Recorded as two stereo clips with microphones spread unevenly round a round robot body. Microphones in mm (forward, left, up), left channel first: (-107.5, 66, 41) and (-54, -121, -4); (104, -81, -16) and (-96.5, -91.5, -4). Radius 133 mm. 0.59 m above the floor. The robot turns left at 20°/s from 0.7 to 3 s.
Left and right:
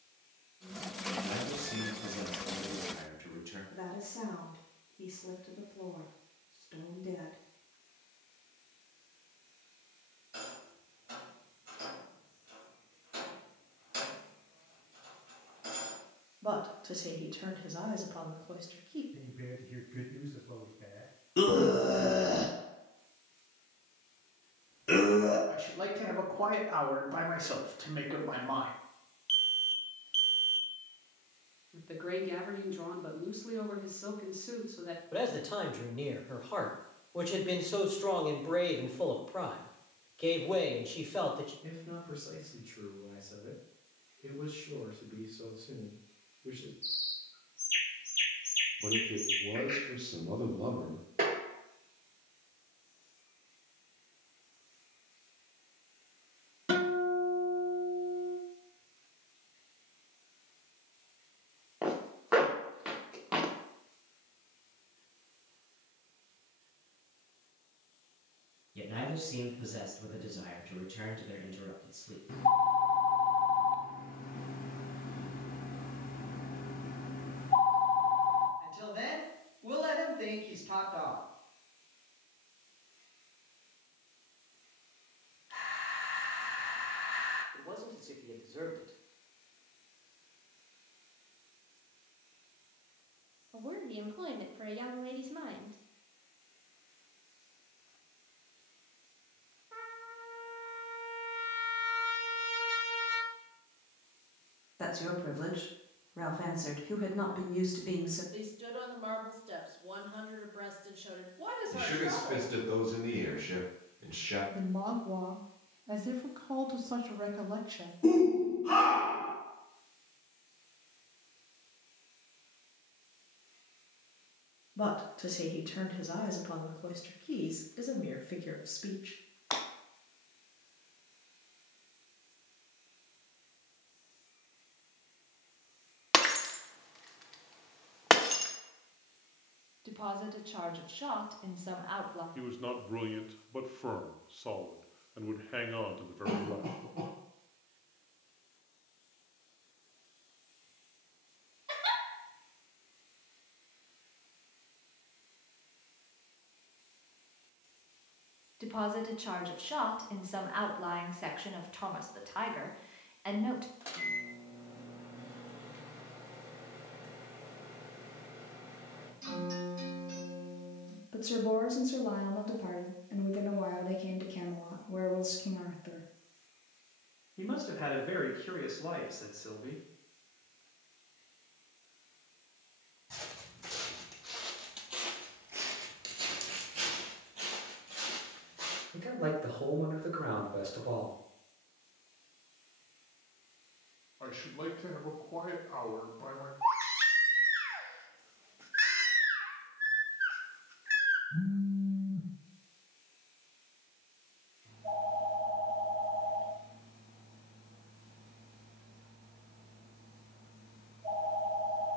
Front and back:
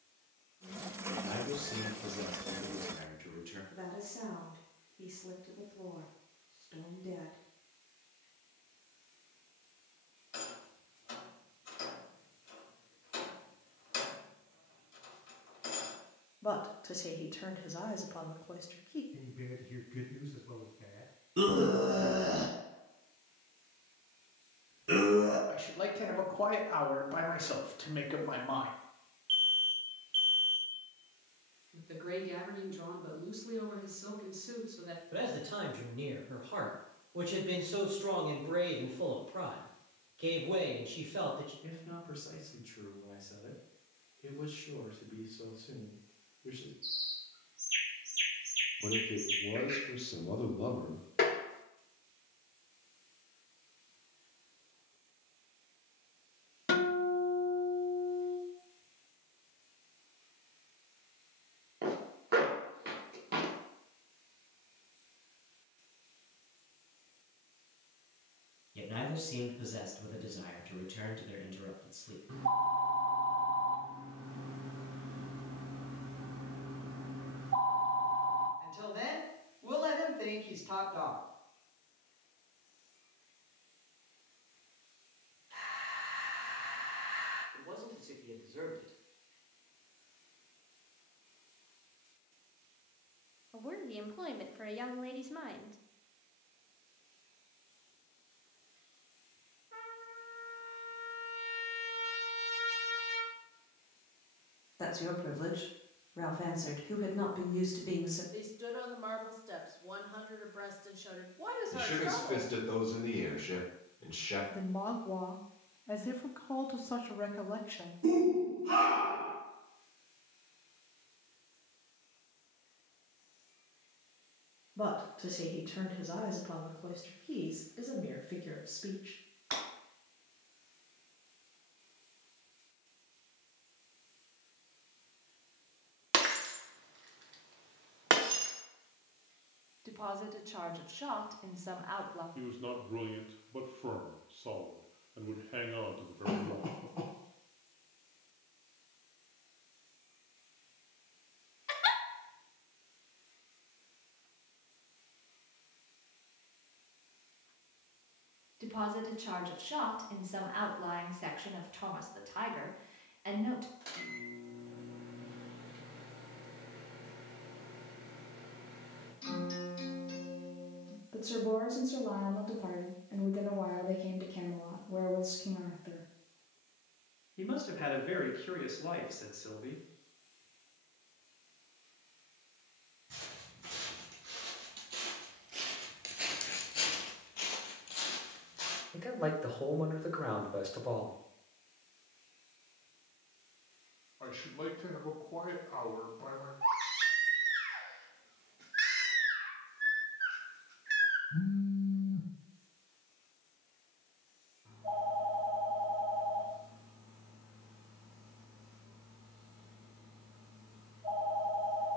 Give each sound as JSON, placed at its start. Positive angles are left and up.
{"t": 1.1, "sound": "a man speaking", "azimuth_deg": -100, "distance_m": 1.8}
{"t": 3.7, "sound": "a woman speaking", "azimuth_deg": 60, "distance_m": 1.0}
{"t": 10.3, "sound": "a rattle", "azimuth_deg": -20, "distance_m": 1.0}
{"t": 16.4, "sound": "a woman speaking", "azimuth_deg": -60, "distance_m": 0.8}
{"t": 19.1, "sound": "a man speaking", "azimuth_deg": -30, "distance_m": 2.5}
{"t": 21.4, "sound": "a scream", "azimuth_deg": 145, "distance_m": 1.3}
{"t": 25.5, "sound": "a man speaking", "azimuth_deg": -35, "distance_m": 1.0}
{"t": 29.3, "sound": "an alarm", "azimuth_deg": 165, "distance_m": 0.9}
{"t": 31.7, "sound": "a woman speaking", "azimuth_deg": -165, "distance_m": 1.3}
{"t": 35.1, "sound": "a man speaking", "azimuth_deg": -165, "distance_m": 1.7}
{"t": 41.6, "sound": "a man speaking", "azimuth_deg": -30, "distance_m": 1.7}
{"t": 46.8, "sound": "a bird", "azimuth_deg": -165, "distance_m": 1.5}
{"t": 48.8, "sound": "a man speaking", "azimuth_deg": -35, "distance_m": 1.0}
{"t": 51.2, "sound": "tapping", "azimuth_deg": -30, "distance_m": 1.6}
{"t": 56.7, "sound": "a guitar", "azimuth_deg": -30, "distance_m": 1.6}
{"t": 61.8, "sound": "a zipper", "azimuth_deg": -150, "distance_m": 0.9}
{"t": 68.8, "sound": "a man speaking", "azimuth_deg": -25, "distance_m": 2.5}
{"t": 72.3, "sound": "a phone ringing", "azimuth_deg": 155, "distance_m": 0.6}
{"t": 78.6, "sound": "a woman speaking", "azimuth_deg": -100, "distance_m": 2.5}
{"t": 85.5, "sound": "breathing", "azimuth_deg": 130, "distance_m": 1.0}
{"t": 87.5, "sound": "a man speaking", "azimuth_deg": -135, "distance_m": 1.5}
{"t": 93.5, "sound": "a woman speaking", "azimuth_deg": -85, "distance_m": 0.7}
{"t": 99.7, "sound": "a trumpet", "azimuth_deg": -150, "distance_m": 1.6}
{"t": 104.8, "sound": "a woman speaking", "azimuth_deg": -5, "distance_m": 1.1}
{"t": 108.3, "sound": "a woman speaking", "azimuth_deg": -105, "distance_m": 1.1}
{"t": 111.7, "sound": "a man speaking", "azimuth_deg": -55, "distance_m": 1.6}
{"t": 114.5, "sound": "a woman speaking", "azimuth_deg": -60, "distance_m": 0.7}
{"t": 118.0, "sound": "a shout", "azimuth_deg": 175, "distance_m": 1.7}
{"t": 124.8, "sound": "a woman speaking", "azimuth_deg": 75, "distance_m": 0.7}
{"t": 129.5, "sound": "breaking glass", "azimuth_deg": 180, "distance_m": 1.7}
{"t": 136.1, "sound": "breaking glass", "azimuth_deg": -160, "distance_m": 0.8}
{"t": 139.8, "sound": "a woman speaking", "azimuth_deg": -105, "distance_m": 0.7}
{"t": 142.3, "sound": "a man speaking", "azimuth_deg": -140, "distance_m": 0.7}
{"t": 146.2, "sound": "a cough", "azimuth_deg": -100, "distance_m": 2.5}
{"t": 151.7, "sound": "a giggle", "azimuth_deg": -5, "distance_m": 0.7}
{"t": 158.6, "sound": "a woman speaking", "azimuth_deg": -145, "distance_m": 1.2}
{"t": 163.8, "sound": "a microwave", "azimuth_deg": -145, "distance_m": 1.2}
{"t": 169.2, "sound": "a guitar", "azimuth_deg": -55, "distance_m": 2.0}
{"t": 171.1, "sound": "a woman speaking", "azimuth_deg": 65, "distance_m": 0.6}
{"t": 177.4, "sound": "a man speaking", "azimuth_deg": 25, "distance_m": 0.9}
{"t": 183.1, "sound": "footsteps", "azimuth_deg": -170, "distance_m": 1.9}
{"t": 188.9, "sound": "a man speaking", "azimuth_deg": -90, "distance_m": 2.5}
{"t": 194.2, "sound": "a man speaking", "azimuth_deg": 40, "distance_m": 0.8}
{"t": 196.6, "sound": "a baby crying", "azimuth_deg": -145, "distance_m": 0.7}
{"t": 201.3, "sound": "a phone buzzing", "azimuth_deg": 10, "distance_m": 0.7}
{"t": 204.7, "sound": "a phone ringing", "azimuth_deg": -100, "distance_m": 1.4}